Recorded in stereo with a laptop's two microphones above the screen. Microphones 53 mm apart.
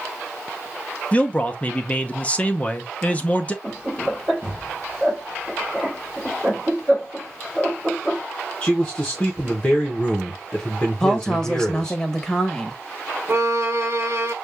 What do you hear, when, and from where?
1.1 s a man speaking: 25° left (ahead or behind), 0.7 m
3.6 s laughter: 30° right (ahead or behind), 2.5 m
8.6 s a man speaking: 15° left (ahead or behind), 1.0 m
11.0 s a woman speaking: 10° left (ahead or behind), 1.1 m
13.3 s a violin: 50° right (ahead or behind), 0.8 m